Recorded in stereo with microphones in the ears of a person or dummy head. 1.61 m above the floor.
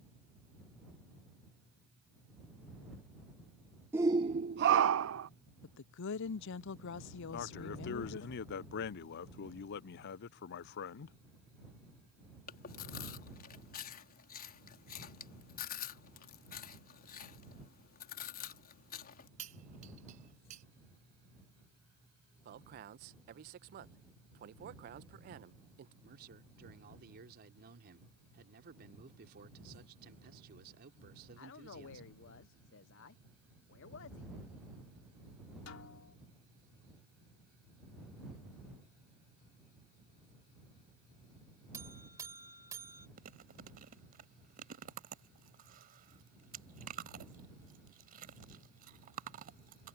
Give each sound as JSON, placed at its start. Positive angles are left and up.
{"t": 3.9, "sound": "a shout", "side_deg": -15}
{"t": 5.6, "sound": "a woman speaking", "side_deg": 70}
{"t": 7.3, "sound": "a man speaking", "side_deg": 60}
{"t": 12.5, "sound": "chewing", "side_deg": 50}
{"t": 19.4, "sound": "cutlery clinking", "side_deg": -45}
{"t": 22.4, "sound": "a man speaking", "side_deg": -50}
{"t": 26.0, "sound": "a man speaking", "side_deg": -55}
{"t": 31.4, "sound": "a man speaking", "side_deg": 70}
{"t": 35.7, "sound": "a snare drum", "side_deg": 85}
{"t": 41.7, "sound": "a buzzer", "side_deg": -20}
{"t": 43.2, "sound": "chewing", "side_deg": -45}